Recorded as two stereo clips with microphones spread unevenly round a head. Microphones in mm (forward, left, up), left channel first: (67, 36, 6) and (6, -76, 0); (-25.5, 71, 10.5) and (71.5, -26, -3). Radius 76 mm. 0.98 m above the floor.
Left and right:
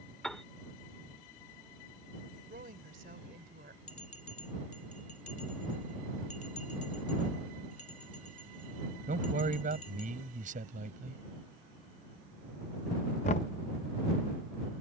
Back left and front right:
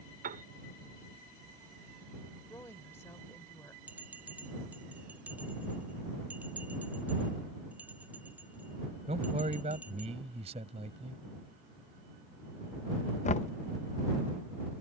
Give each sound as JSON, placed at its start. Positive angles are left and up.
{"t": 0.2, "sound": "a piano", "azimuth_deg": -25}
{"t": 2.5, "sound": "a woman speaking", "azimuth_deg": -150}
{"t": 3.9, "sound": "a bell", "azimuth_deg": 35}
{"t": 9.1, "sound": "a man speaking", "azimuth_deg": -100}
{"t": 13.2, "sound": "knocking", "azimuth_deg": 100}